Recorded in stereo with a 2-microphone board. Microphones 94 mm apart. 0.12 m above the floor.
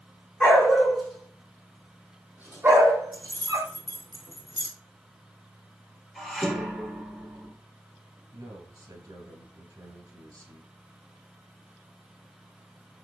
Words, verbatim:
No, said Yoda, returning to his seat.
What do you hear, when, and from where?
0.4 s a dog barking: 5° left (ahead or behind), 3.5 m; by 3.7 s 50° right (ahead or behind), 2 m
3.1 s keys jangling: 45° right (ahead or behind), 3 m
6.2 s dishes clattering: centre (ahead or behind), 1.8 m
8.3 s a man speaking: 40° right (ahead or behind), 2.5 m